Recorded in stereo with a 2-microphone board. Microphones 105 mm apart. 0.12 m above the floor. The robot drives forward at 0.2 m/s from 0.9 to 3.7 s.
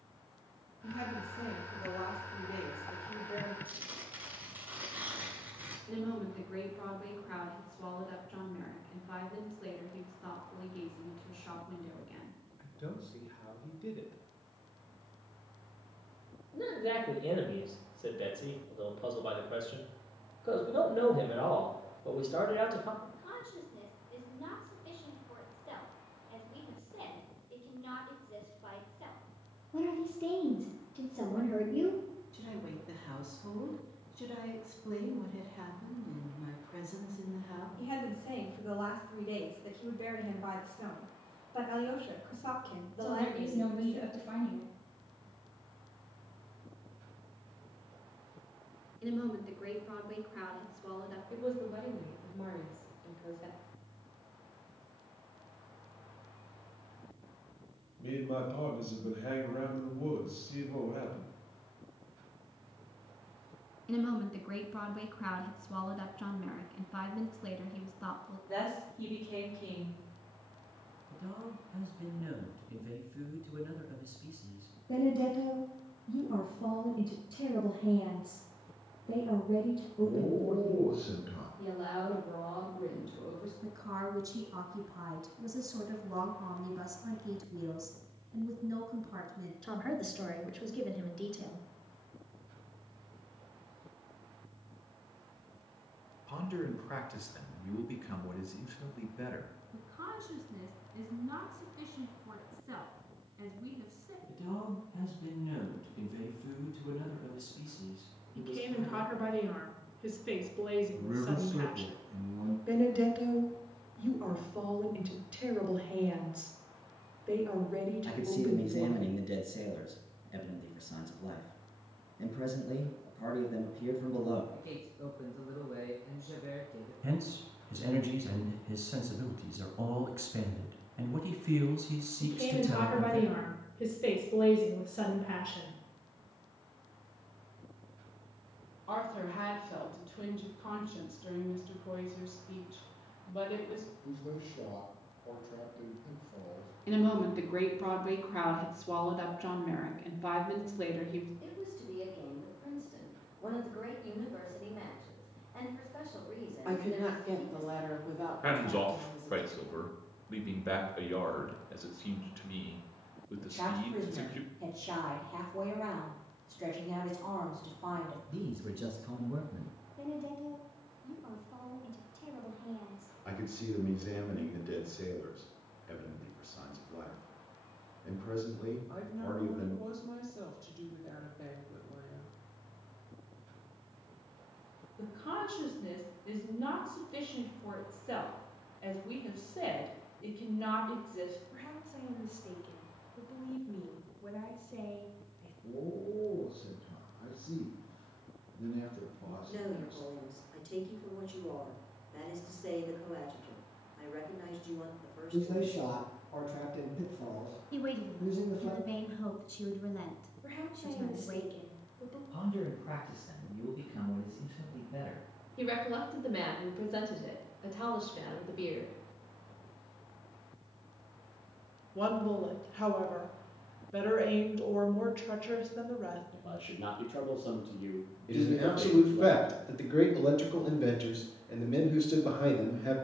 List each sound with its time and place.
0.8 s a woman speaking: 60° left (ahead or behind), 2.5 m; by 3.5 s 55° left (ahead or behind), 2.5 m
3.6 s tearing paper: 20° right (ahead or behind), 1.0 m
5.9 s a woman speaking: 10° left (ahead or behind), 1.7 m
12.6 s a man speaking: 45° left (ahead or behind), 1.6 m
16.5 s a man speaking: 45° left (ahead or behind), 1.7 m
23.0 s a woman speaking: 60° left (ahead or behind), 2.5 m
29.7 s a woman speaking: 20° left (ahead or behind), 3 m
32.3 s a woman speaking: 25° left (ahead or behind), 1.9 m
37.8 s a woman speaking: 55° left (ahead or behind), 2 m
43.0 s a woman speaking: 5° left (ahead or behind), 3 m
49.0 s a woman speaking: 5° left (ahead or behind), 1.6 m
51.3 s a woman speaking: 35° left (ahead or behind), 2.5 m
58.0 s a man speaking: 60° left (ahead or behind), 2 m
63.9 s a woman speaking: 5° left (ahead or behind), 1.0 m
68.5 s a woman speaking: 35° left (ahead or behind), 3.5 m
71.1 s a man speaking: 20° right (ahead or behind), 1.6 m
74.9 s a woman speaking: 50° left (ahead or behind), 2.0 m
80.0 s a man speaking: 25° left (ahead or behind), 1.5 m
81.6 s a woman speaking: 45° left (ahead or behind), 2.5 m
83.6 s a woman speaking: 35° right (ahead or behind), 1.4 m
89.6 s a woman speaking: 5° left (ahead or behind), 1.2 m
96.3 s a man speaking: 30° left (ahead or behind), 1.2 m
99.7 s a woman speaking: 30° right (ahead or behind), 1.5 m
104.3 s a man speaking: 60° left (ahead or behind), 2.5 m
108.3 s a woman speaking: 5° left (ahead or behind), 1.3 m
111.0 s a man speaking: 35° right (ahead or behind), 1.4 m
112.7 s a woman speaking: 10° right (ahead or behind), 1.4 m
118.0 s a man speaking: 45° left (ahead or behind), 1.6 m
124.5 s a man speaking: 30° left (ahead or behind), 1.4 m
127.0 s a man speaking: 25° right (ahead or behind), 1.3 m
132.2 s a woman speaking: 40° left (ahead or behind), 1.4 m
138.9 s a woman speaking: 65° left (ahead or behind), 2.5 m
144.0 s a man speaking: 50° left (ahead or behind), 2.5 m
146.9 s a woman speaking: 30° left (ahead or behind), 1.9 m
151.4 s a woman speaking: 20° left (ahead or behind), 3.5 m
156.7 s a woman speaking: 25° left (ahead or behind), 2.5 m
158.4 s a man speaking: 25° left (ahead or behind), 1.3 m
163.4 s a woman speaking: 30° left (ahead or behind), 3 m
168.3 s a man speaking: 25° right (ahead or behind), 1.3 m
170.0 s a woman speaking: 25° left (ahead or behind), 2.5 m
173.2 s a man speaking: 20° left (ahead or behind), 1.9 m
178.9 s a woman speaking: 30° left (ahead or behind), 2.5 m
185.0 s a woman speaking: 40° left (ahead or behind), 2.5 m
191.5 s a woman speaking: 20° left (ahead or behind), 1.5 m
195.6 s a man speaking: 60° left (ahead or behind), 3 m
199.5 s a woman speaking: 5° left (ahead or behind), 2.0 m
205.3 s a man speaking: 60° left (ahead or behind), 3.5 m
207.7 s a woman speaking: 25° left (ahead or behind), 1.1 m
210.4 s a woman speaking: 35° left (ahead or behind), 2 m
212.3 s a man speaking: 50° left (ahead or behind), 1.9 m
215.6 s a woman speaking: 40° left (ahead or behind), 2.5 m
221.9 s a woman speaking: 25° left (ahead or behind), 1.4 m
226.3 s a man speaking: 65° left (ahead or behind), 3 m
228.3 s a man speaking: 35° left (ahead or behind), 2 m